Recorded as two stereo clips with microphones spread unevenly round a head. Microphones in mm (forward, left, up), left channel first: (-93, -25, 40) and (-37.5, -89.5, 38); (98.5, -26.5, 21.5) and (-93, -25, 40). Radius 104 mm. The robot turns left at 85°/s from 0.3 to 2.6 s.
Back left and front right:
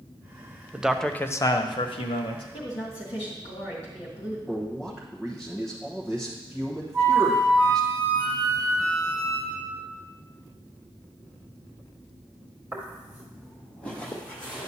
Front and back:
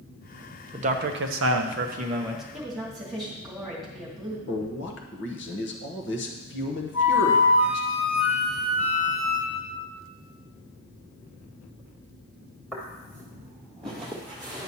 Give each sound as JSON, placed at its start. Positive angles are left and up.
{"t": 0.7, "sound": "a man speaking", "azimuth_deg": -125, "distance_m": 0.7}
{"t": 2.5, "sound": "a woman speaking", "azimuth_deg": 95, "distance_m": 2.0}
{"t": 4.5, "sound": "a man speaking", "azimuth_deg": 40, "distance_m": 0.9}
{"t": 6.9, "sound": "a flute", "azimuth_deg": 20, "distance_m": 3.5}
{"t": 12.7, "sound": "footsteps", "azimuth_deg": -95, "distance_m": 1.5}